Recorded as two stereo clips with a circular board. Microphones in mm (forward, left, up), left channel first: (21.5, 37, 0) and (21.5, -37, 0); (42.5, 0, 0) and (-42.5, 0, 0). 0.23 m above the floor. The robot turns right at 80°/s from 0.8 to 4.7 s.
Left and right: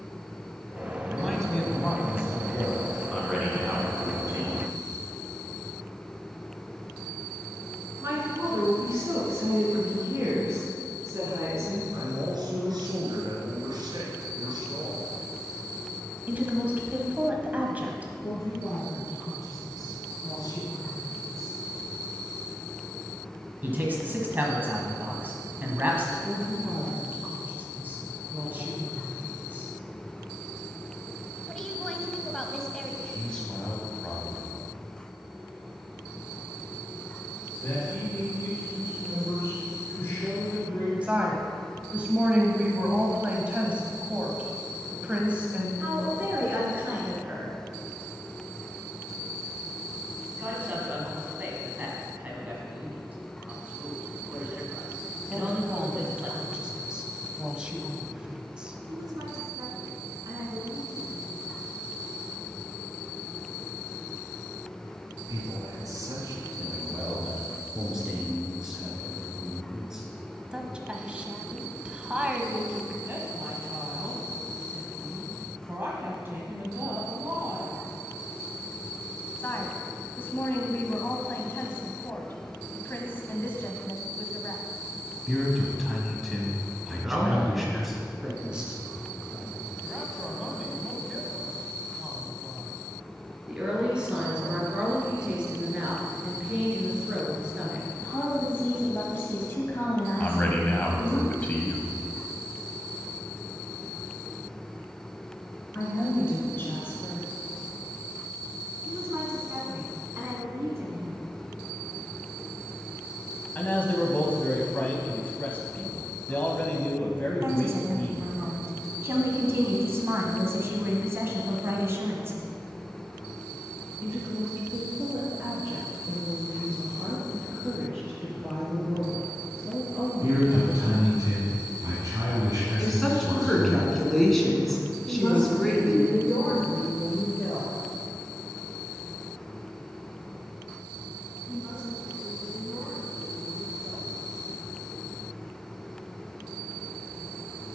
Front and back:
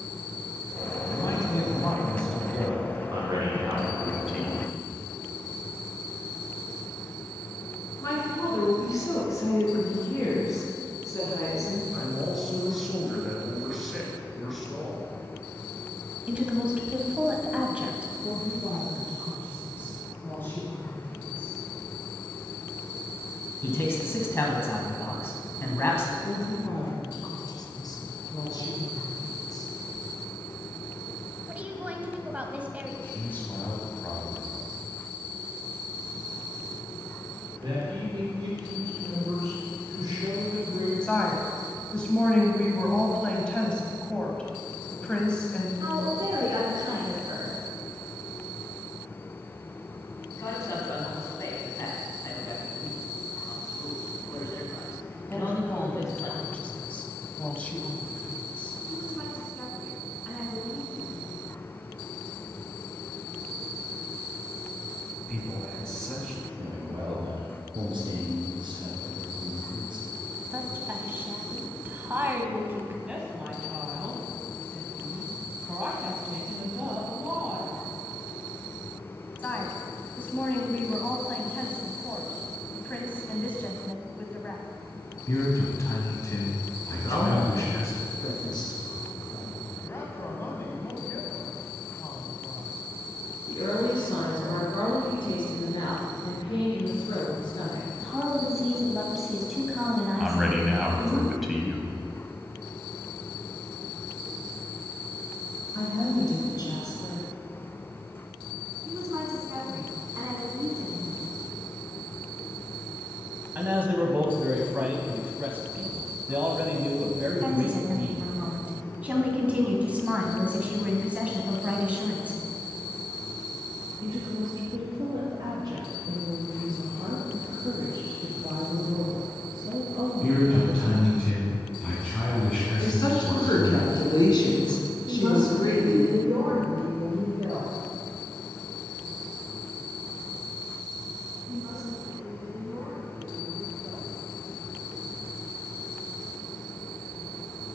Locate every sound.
1.1 s a man speaking: 20° right, 1.6 m; by 2.9 s 125° left, 1.6 m
3.1 s a man speaking: 170° left, 2.5 m; by 4.7 s 65° right, 2.5 m
8.0 s a woman speaking: 45° right, 3 m
11.9 s a man speaking: 90° right, 3 m
16.3 s a woman speaking: 120° right, 1.2 m
18.2 s a woman speaking: 65° left, 3 m
23.6 s a man speaking: 40° right, 1.3 m
26.2 s a woman speaking: 30° right, 2 m
31.5 s a woman speaking: 155° left, 0.9 m
33.0 s a man speaking: 25° left, 1.2 m
37.6 s a man speaking: 145° left, 3 m
41.0 s a woman speaking: 55° right, 1.0 m
45.8 s a woman speaking: 150° right, 2.5 m
50.3 s a man speaking: 30° right, 2.5 m
55.3 s a woman speaking: 40° right, 1.0 m
58.9 s a woman speaking: 70° right, 2 m
65.2 s a man speaking: 80° right, 2.5 m
66.6 s a man speaking: 170° right, 2.5 m
70.5 s a woman speaking: 150° right, 1.1 m
73.0 s a woman speaking: 110° right, 1.4 m
79.4 s a woman speaking: 55° left, 1.3 m
85.3 s a man speaking: 5° right, 1.3 m
87.0 s a man speaking: 15° right, 2 m
89.8 s a man speaking: 10° right, 1.7 m
93.5 s a woman speaking: 15° right, 3 m
98.0 s a woman speaking: 95° left, 1.5 m
100.2 s a man speaking: 95° left, 1.0 m
105.8 s a woman speaking: 35° left, 3 m
108.8 s a woman speaking: 135° right, 2 m
113.5 s a man speaking: 130° left, 1.1 m
117.4 s a woman speaking: 115° right, 1.6 m
124.0 s a woman speaking: 150° right, 3 m
130.2 s a man speaking: 75° right, 1.7 m
132.8 s a woman speaking: 5° left, 2.5 m
135.1 s a woman speaking: 160° left, 3.5 m
141.5 s a woman speaking: 160° right, 2 m